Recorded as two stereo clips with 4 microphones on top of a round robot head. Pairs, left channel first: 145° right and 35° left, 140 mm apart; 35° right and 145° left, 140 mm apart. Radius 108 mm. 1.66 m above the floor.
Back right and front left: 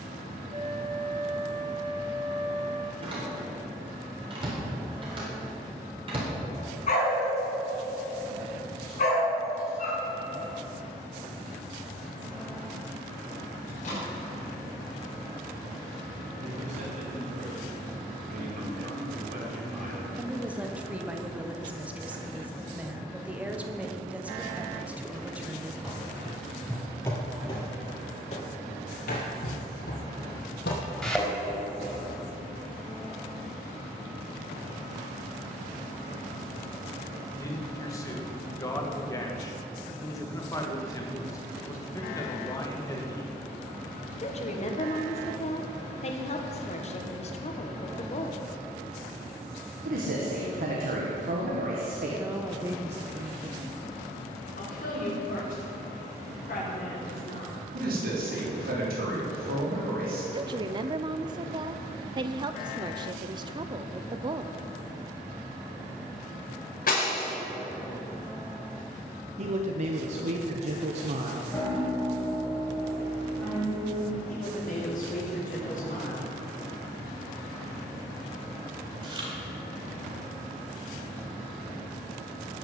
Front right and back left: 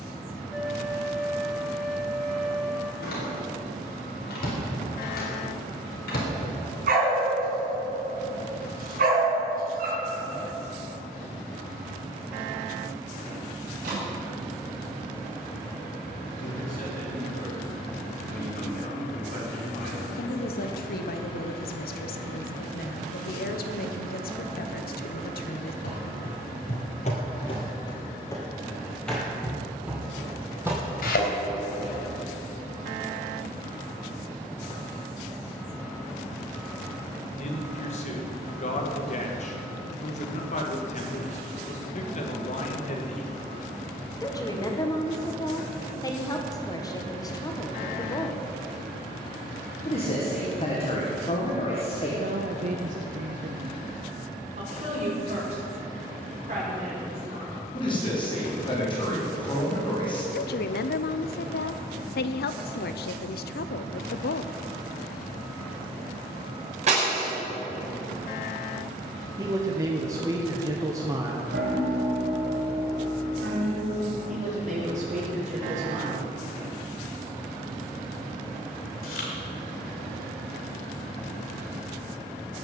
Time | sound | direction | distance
0.5 | a flute | 60° left | 0.6 m
3.0 | a door slam | 20° right | 4 m
6.9 | a dog barking | 175° left | 4.5 m
13.7 | a microwave | 175° left | 6 m
16.4 | a man speaking | straight ahead | 5.5 m
20.2 | a woman speaking | 45° right | 1.3 m
25.8 | running footsteps | 50° right | 2.5 m
31.0 | a thud | 60° right | 3.5 m
37.4 | a man speaking | 75° right | 1.6 m
44.2 | a woman speaking | 100° right | 1.6 m
49.9 | a man speaking | 15° left | 2 m
52.2 | a woman speaking | 110° left | 0.6 m
54.6 | a woman speaking | 175° right | 6.5 m
57.7 | a man speaking | 20° left | 5 m
60.3 | a woman speaking | 25° right | 0.6 m
66.9 | breaking glass | 170° right | 4.5 m
69.4 | a man speaking | 75° left | 1.1 m
71.5 | a piano | 140° left | 3.5 m
74.3 | a man speaking | 175° right | 4.5 m
79.0 | chewing | 20° right | 1.7 m